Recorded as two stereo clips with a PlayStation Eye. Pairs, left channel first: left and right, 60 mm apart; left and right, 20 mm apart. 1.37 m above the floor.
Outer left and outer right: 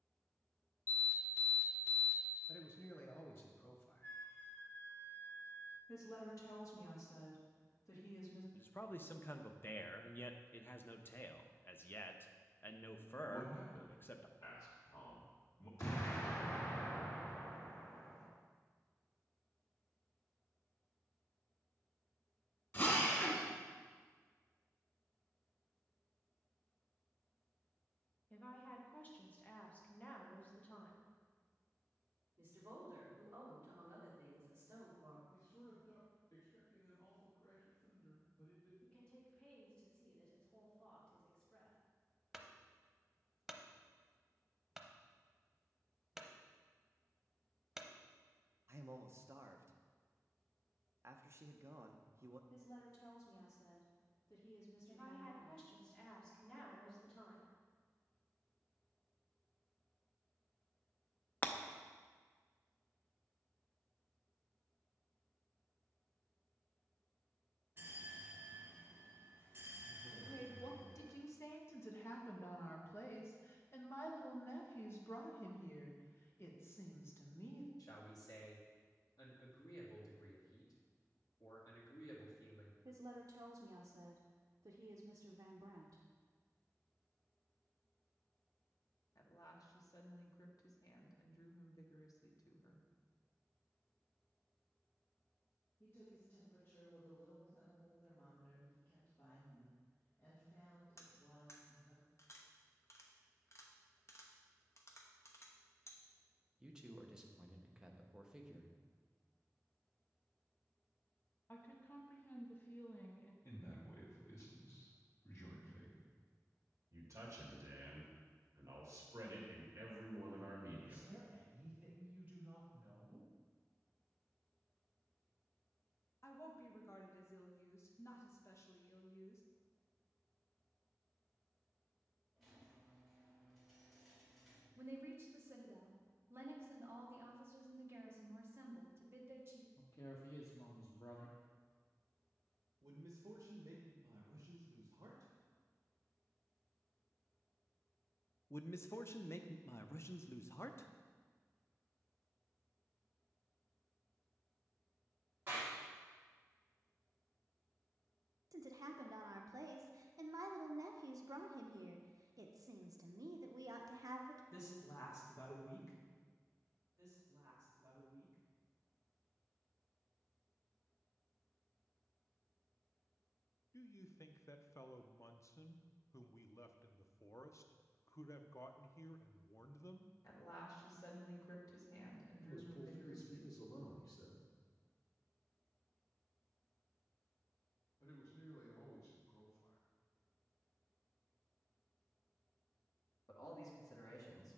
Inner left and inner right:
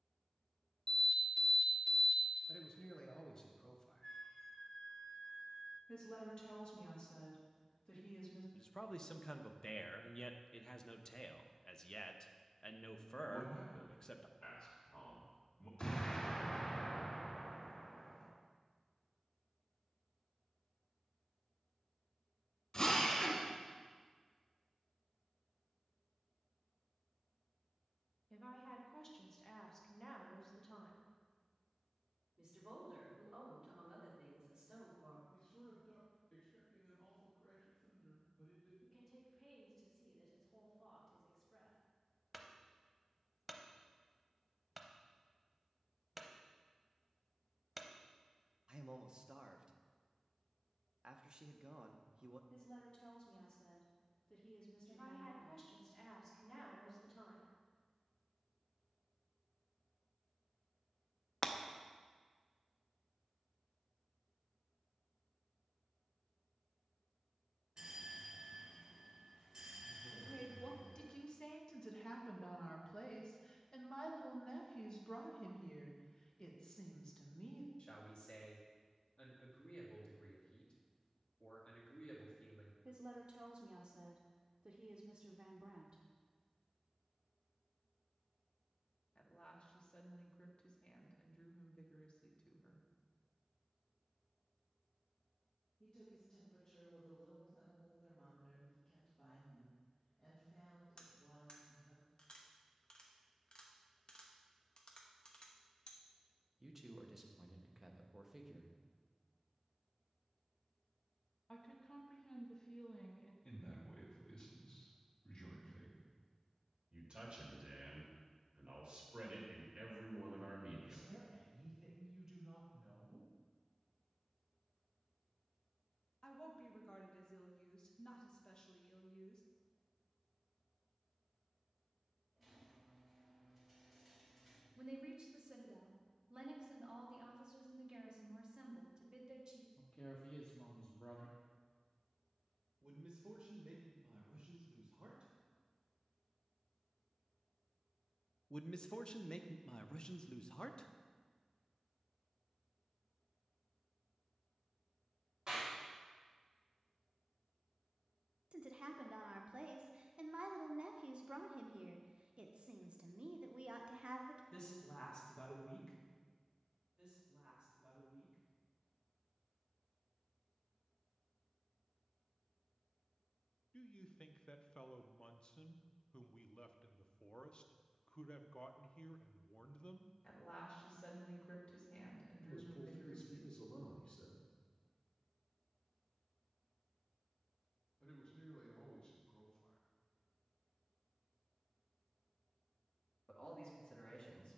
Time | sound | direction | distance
0.9 | an alarm | 50° left (ahead or behind) | 1.7 m
2.5 | a man speaking | 45° left (ahead or behind) | 1.3 m
4.0 | a flute | 35° left (ahead or behind) | 0.9 m
5.9 | a woman speaking | 60° left (ahead or behind) | 2 m
8.5 | a man speaking | 35° left (ahead or behind) | 0.6 m
13.3 | a man speaking | 85° left | 1.5 m
15.8 | an explosion | 50° left (ahead or behind) | 2.0 m
22.7 | a drill | 40° left (ahead or behind) | 1.8 m
28.3 | a woman speaking | 25° left (ahead or behind) | 1.3 m
32.4 | a woman speaking | 40° right (ahead or behind) | 4 m
35.3 | a man speaking | 65° left (ahead or behind) | 2.5 m
38.8 | a woman speaking | 15° left (ahead or behind) | 2.5 m
42.3 | a clunk | 5° right (ahead or behind) | 0.7 m
48.7 | a man speaking | 45° right (ahead or behind) | 0.7 m
52.5 | a woman speaking | 60° left (ahead or behind) | 2.5 m
54.9 | a woman speaking | 10° left (ahead or behind) | 3 m
61.4 | breaking glass | 30° left (ahead or behind) | 0.5 m
67.8 | a bell | 35° right (ahead or behind) | 1.5 m
70.1 | a woman speaking | 55° left (ahead or behind) | 1.1 m
71.7 | a woman speaking | 45° left (ahead or behind) | 1.3 m
77.8 | a man speaking | 80° left | 1.9 m
82.8 | a woman speaking | 80° right | 0.7 m
89.2 | a woman speaking | 70° left (ahead or behind) | 1.2 m
95.8 | a woman speaking | 40° left (ahead or behind) | 2 m
101.0 | cutlery clinking | 50° left (ahead or behind) | 1.0 m
106.6 | a man speaking | 10° right (ahead or behind) | 1.0 m
111.5 | a woman speaking | 40° left (ahead or behind) | 1.3 m
113.4 | a man speaking | 50° left (ahead or behind) | 3 m
116.9 | a man speaking | 60° right (ahead or behind) | 2 m
120.8 | a man speaking | 25° right (ahead or behind) | 2.5 m
126.2 | a woman speaking | 50° left (ahead or behind) | 1.3 m
132.4 | a squeak | centre (ahead or behind) | 2.5 m
134.8 | a woman speaking | 40° right (ahead or behind) | 1.5 m
139.8 | a man speaking | 65° left (ahead or behind) | 0.8 m
142.8 | a man speaking | 70° right (ahead or behind) | 1.1 m
148.5 | a man speaking | 50° left (ahead or behind) | 0.5 m
155.5 | a clap | 35° right (ahead or behind) | 3.5 m
158.5 | a woman speaking | 70° right (ahead or behind) | 0.7 m
164.5 | a woman speaking | 55° left (ahead or behind) | 1.7 m
167.0 | a woman speaking | 55° right (ahead or behind) | 3 m
173.7 | a man speaking | 55° left (ahead or behind) | 0.6 m
180.2 | a woman speaking | 75° left (ahead or behind) | 2.5 m
182.4 | a man speaking | 80° left | 1.9 m
188.0 | a man speaking | 80° left | 1.3 m
193.3 | a man speaking | 75° left (ahead or behind) | 1.8 m